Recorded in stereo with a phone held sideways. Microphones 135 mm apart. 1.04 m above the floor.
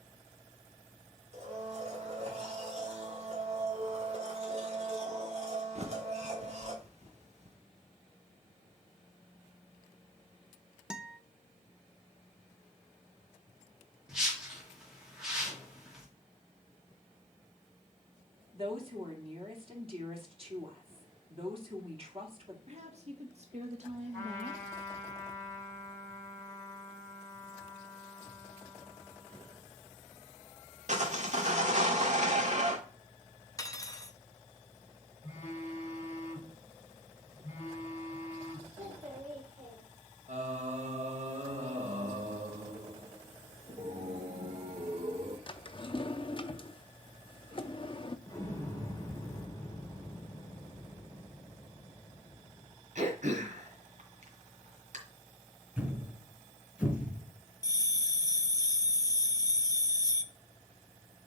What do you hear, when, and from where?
1.3 s a blender: 60° right (ahead or behind), 2.5 m
5.8 s a bird: 55° right (ahead or behind), 1.2 m
10.9 s a guitar: 5° right (ahead or behind), 0.6 m
14.1 s a whoosh: 5° right (ahead or behind), 2.5 m
18.5 s a woman speaking: 45° right (ahead or behind), 2.5 m
22.7 s a woman speaking: 55° right (ahead or behind), 1.6 m
24.1 s a trumpet: 25° left (ahead or behind), 4 m
30.9 s sawing: 65° right (ahead or behind), 1.4 m
33.6 s cutlery clinking: 25° left (ahead or behind), 0.7 m
35.2 s a phone buzzing: 50° left (ahead or behind), 4 m
38.8 s a child speaking: 75° right (ahead or behind), 2 m
40.3 s singing: 60° right (ahead or behind), 1.3 m
45.5 s a drawer: 40° left (ahead or behind), 0.6 m
48.3 s an explosion: 25° left (ahead or behind), 1.7 m
53.0 s throat clearing: 70° right (ahead or behind), 2 m
55.8 s a thud: 10° right (ahead or behind), 3.5 m
57.6 s a bell: 25° left (ahead or behind), 0.6 m